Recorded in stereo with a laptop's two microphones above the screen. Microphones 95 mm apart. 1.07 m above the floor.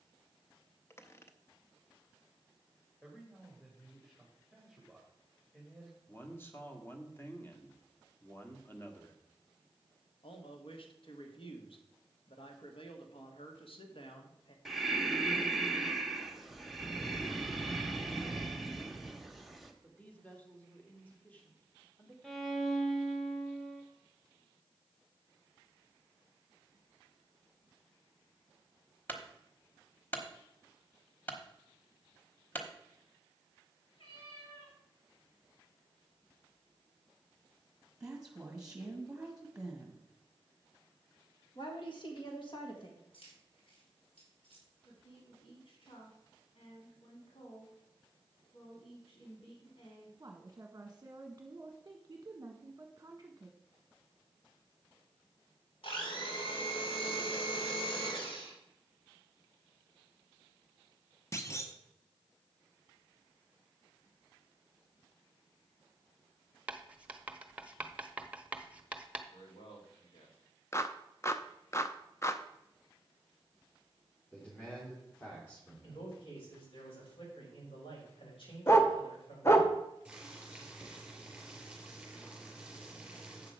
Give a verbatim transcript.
Every now and then he would come to passerby, and then one saw one thing and one another. Alma wished to refuse, but I prevailed upon her to sit down and... But these vessels were insufficient. That's why she invited them. Why would he see the other side of things? Repeat with each chop, and when cold, roll each in beaten egg. Why, whatever I say or do or think, you do nothing but contradict. In both cases, there was a flickering in the light and a change of color from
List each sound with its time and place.
0.9 s a squeak: 25° left (ahead or behind), 0.6 m
3.0 s a man speaking: 5° left (ahead or behind), 2.5 m
6.1 s a man speaking: 20° left (ahead or behind), 1.8 m
10.2 s a man speaking: 65° left (ahead or behind), 1.4 m
14.7 s breathing: centre (ahead or behind), 0.8 m
19.8 s a woman speaking: 15° left (ahead or behind), 2.5 m
22.2 s a violin: 5° right (ahead or behind), 1.0 m
29.1 s a clunk: 20° left (ahead or behind), 1.1 m
34.0 s a cat meowing: 85° left, 4.5 m
38.0 s a woman speaking: 10° right (ahead or behind), 1.9 m
41.5 s a woman speaking: 55° left (ahead or behind), 1.7 m
43.1 s keys jangling: 70° left (ahead or behind), 4 m
44.9 s a woman speaking: 80° left, 3 m
50.2 s a woman speaking: 30° right (ahead or behind), 1.1 m
55.8 s a blender: 60° left (ahead or behind), 2.5 m
61.3 s a clunk: 30° left (ahead or behind), 1.0 m
66.7 s writing: 15° right (ahead or behind), 1.0 m
69.3 s a man speaking: 70° left (ahead or behind), 2 m
70.7 s a clap: 30° left (ahead or behind), 0.7 m
74.3 s a man speaking: 20° left (ahead or behind), 3.5 m
75.8 s a man speaking: 65° left (ahead or behind), 5.5 m
78.7 s a dog barking: 25° left (ahead or behind), 1.1 m
80.0 s boiling: 10° right (ahead or behind), 4 m